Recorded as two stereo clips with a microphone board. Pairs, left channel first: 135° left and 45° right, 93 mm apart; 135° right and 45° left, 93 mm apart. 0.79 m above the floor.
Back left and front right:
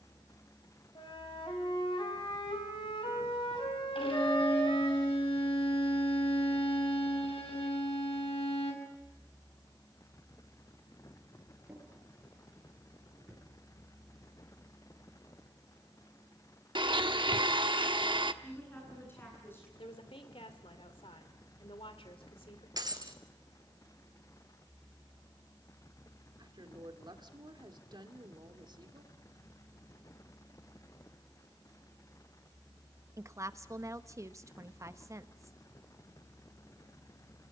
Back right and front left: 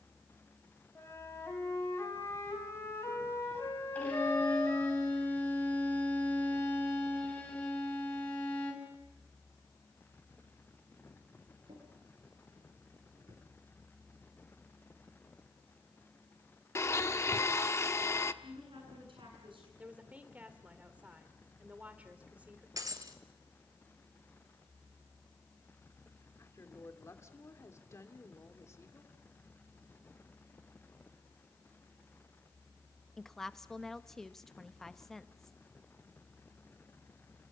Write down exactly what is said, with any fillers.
Lord Luxmore has done you all this evil? In collapsible metal tubes, twenty-five cents.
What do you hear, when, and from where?
0.9 s a flute: 165° left, 4.5 m
4.0 s a violin: 150° left, 7 m
11.7 s a drawer: 30° left, 7.5 m
16.8 s a blender: 75° right, 1.0 m
18.4 s a woman speaking: 70° left, 9 m
19.8 s a woman speaking: 120° left, 2.5 m
22.8 s breaking glass: straight ahead, 1.9 m
26.4 s a woman speaking: 80° right, 2.5 m
33.2 s a woman speaking: 50° right, 1.0 m